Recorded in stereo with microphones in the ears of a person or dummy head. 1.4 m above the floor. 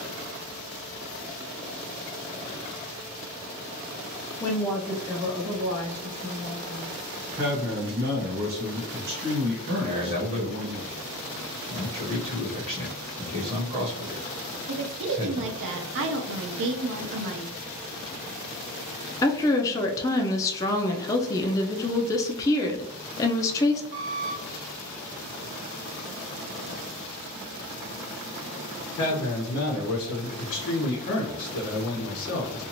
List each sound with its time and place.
4.4 s a woman speaking: 15° left (ahead or behind), 0.7 m; by 6.9 s 60° right (ahead or behind), 1.3 m
7.4 s a man speaking: 55° right (ahead or behind), 1.6 m
9.8 s a man speaking: 35° right (ahead or behind), 1.1 m
14.7 s a woman speaking: 65° right (ahead or behind), 0.7 m
19.2 s a woman speaking: 20° left (ahead or behind), 0.5 m
23.9 s a squeak: 30° right (ahead or behind), 0.9 m
29.0 s a man speaking: 65° left (ahead or behind), 0.9 m